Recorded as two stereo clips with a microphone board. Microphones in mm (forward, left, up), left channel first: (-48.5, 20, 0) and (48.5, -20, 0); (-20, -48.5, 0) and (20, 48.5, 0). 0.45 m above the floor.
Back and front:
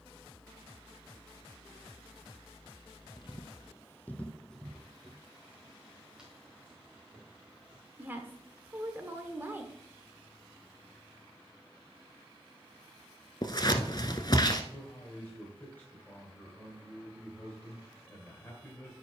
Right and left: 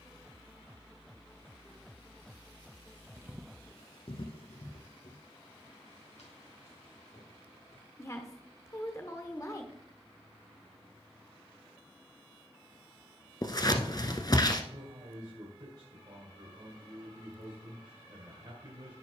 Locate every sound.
3.2 s footsteps: 130° left, 0.8 m; by 7.8 s 105° right, 5.5 m
8.0 s a woman speaking: 75° right, 1.0 m
13.4 s scissors: 160° right, 1.0 m
14.7 s a man speaking: 95° left, 2 m